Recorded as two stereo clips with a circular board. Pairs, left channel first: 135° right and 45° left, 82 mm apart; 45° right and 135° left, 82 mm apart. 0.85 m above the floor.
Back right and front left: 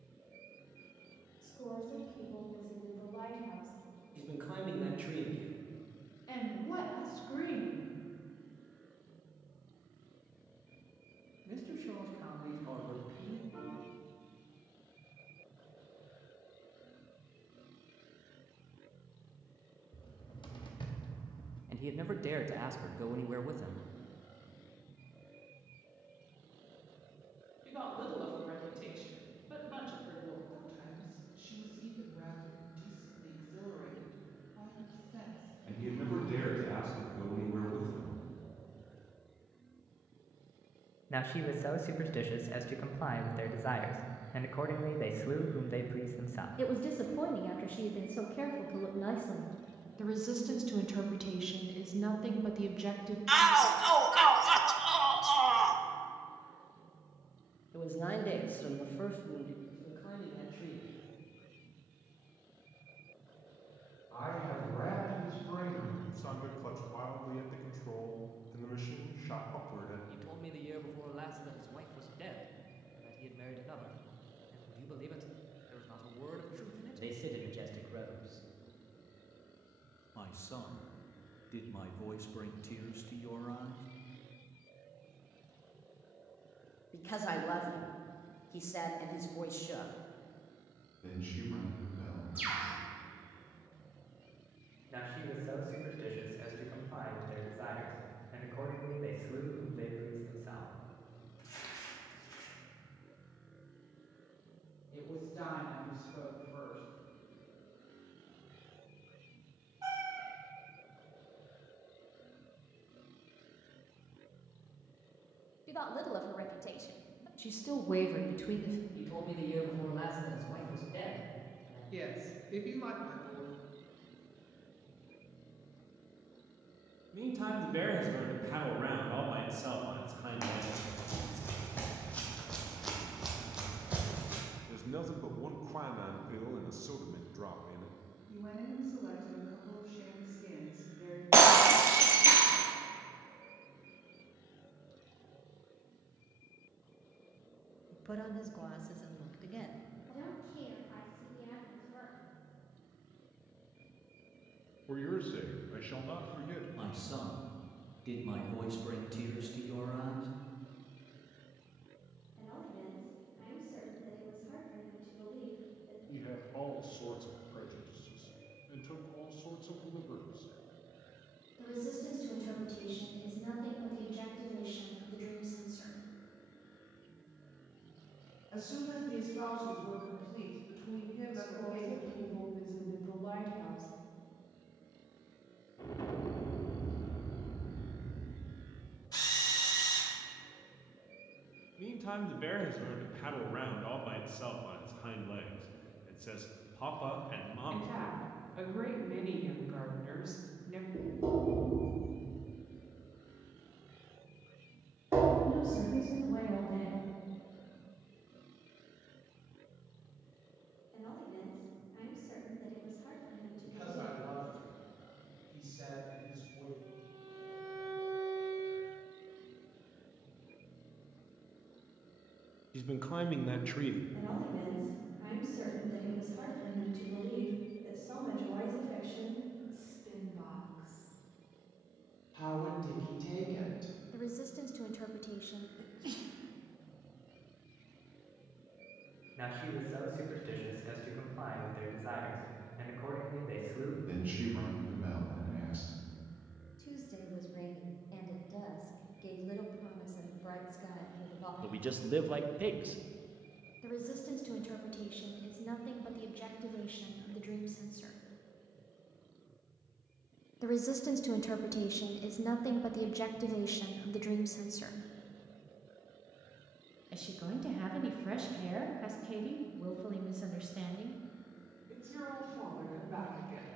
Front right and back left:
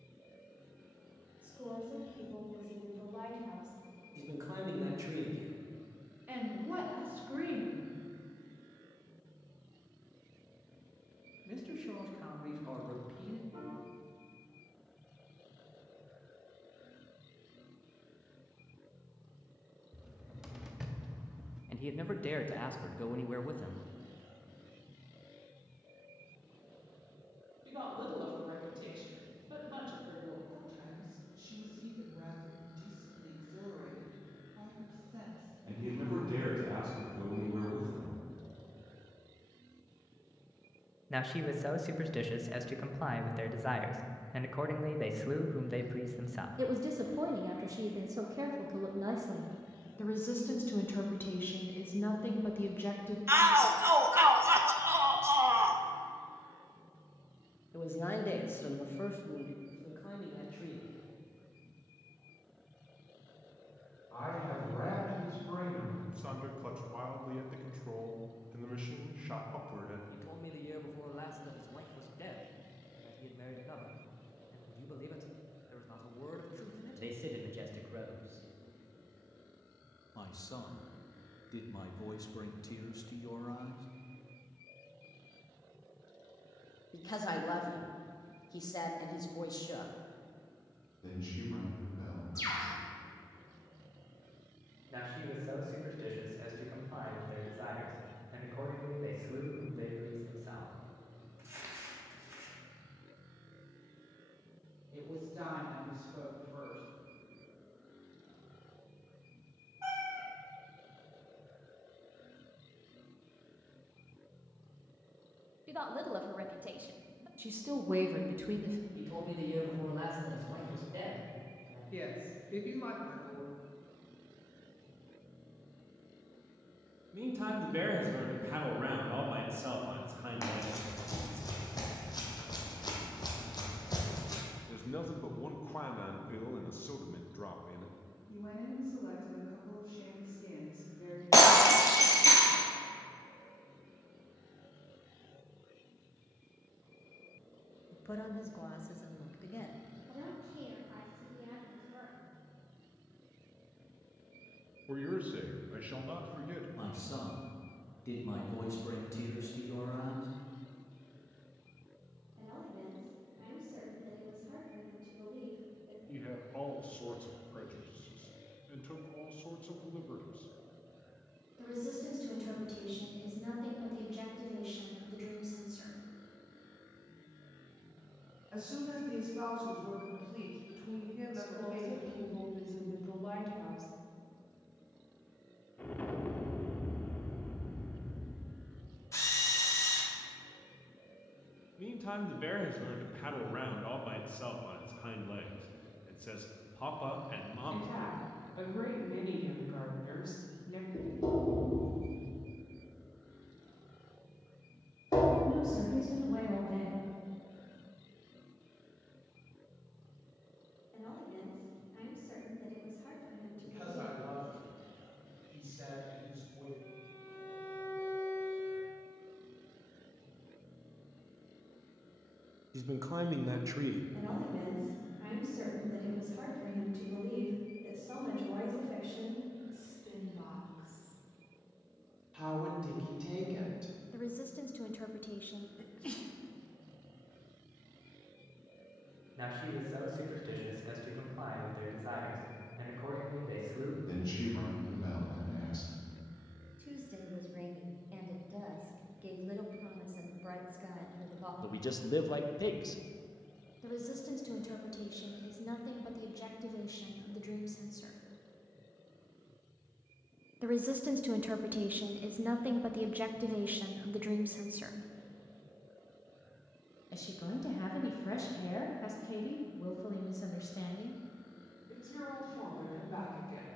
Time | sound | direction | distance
1.4 | a woman speaking | 155° right | 3 m
4.2 | a man speaking | 110° left | 1.3 m
6.3 | a woman speaking | 160° right | 1.6 m
11.4 | a man speaking | 55° left | 1.2 m
13.5 | a piano | 130° left | 2.5 m
19.9 | a cupboard door | 145° right | 0.7 m
21.7 | a man speaking | 15° left | 0.5 m
27.6 | a woman speaking | 120° left | 2 m
30.5 | a woman speaking | 110° left | 1.6 m
35.6 | a man speaking | 150° left | 1.7 m
41.1 | a man speaking | 135° right | 0.6 m
46.6 | a woman speaking | 160° left | 0.6 m
50.0 | a woman speaking | 30° right | 0.9 m
53.3 | a shout | 130° left | 0.6 m
57.7 | a man speaking | 90° right | 0.7 m
59.7 | a man speaking | 115° right | 0.8 m
64.1 | a man speaking | 100° right | 2.5 m
66.1 | a man speaking | 155° right | 0.9 m
70.1 | a man speaking | 35° right | 0.7 m
77.0 | a man speaking | 80° left | 0.8 m
80.2 | a man speaking | 85° right | 0.6 m
86.9 | a woman speaking | 80° right | 0.8 m
91.0 | a man speaking | 70° right | 2.5 m
92.3 | a bird | 15° right | 1.4 m
94.9 | a man speaking | 105° left | 2.0 m
101.4 | crumpling | 170° right | 1.4 m
104.9 | a woman speaking | straight behind | 2.5 m
109.8 | a cat meowing | 80° left | 2.0 m
115.7 | a woman speaking | 165° right | 0.7 m
117.4 | a woman speaking | straight behind | 0.8 m
118.9 | a man speaking | straight behind | 3 m
121.9 | a woman speaking | 45° right | 0.9 m
127.1 | a man speaking | 80° left | 1.1 m
130.4 | running footsteps | 95° right | 1.9 m
134.7 | a man speaking | 10° left | 0.7 m
138.3 | a woman speaking | 30° right | 1.5 m
141.3 | breaking glass | 5° right | 1.6 m
147.9 | a woman speaking | 65° right | 0.7 m
150.1 | a woman speaking | straight behind | 1.1 m
154.9 | a man speaking | straight behind | 0.8 m
156.8 | a man speaking | 45° right | 1.0 m
162.4 | a woman speaking | 160° left | 1.6 m
166.1 | a man speaking | 120° right | 1.0 m
171.6 | a woman speaking | 145° right | 2.5 m
178.5 | a woman speaking | 150° right | 1.6 m
181.3 | a woman speaking | 135° right | 2 m
185.8 | an explosion | 110° right | 0.5 m
189.1 | a drill | 100° right | 1.0 m
191.8 | a man speaking | 90° right | 0.7 m
197.7 | a woman speaking | 35° right | 1.6 m
200.9 | knocking | 10° right | 1.7 m
205.4 | a woman speaking | 150° right | 1.2 m
210.9 | a woman speaking | 110° right | 2.5 m
213.6 | a woman speaking | 70° left | 3 m
216.8 | a violin | 15° left | 0.6 m
222.7 | a man speaking | 155° left | 0.5 m
224.1 | a woman speaking | 70° left | 2.5 m
229.7 | a woman speaking | 10° right | 2 m
232.3 | a woman speaking | 145° right | 2 m
234.1 | a woman speaking | 100° right | 0.6 m
235.8 | a sneeze | 30° left | 0.9 m
239.4 | a man speaking | 105° left | 1.6 m
244.1 | a man speaking | 20° right | 1.8 m
246.8 | a woman speaking | 160° right | 1.2 m
251.6 | a man speaking | 20° right | 0.5 m
253.8 | a woman speaking | 70° right | 0.9 m
260.6 | a woman speaking | 165° right | 0.6 m
267.1 | a woman speaking | 30° right | 0.7 m
271.9 | a woman speaking | 15° right | 2 m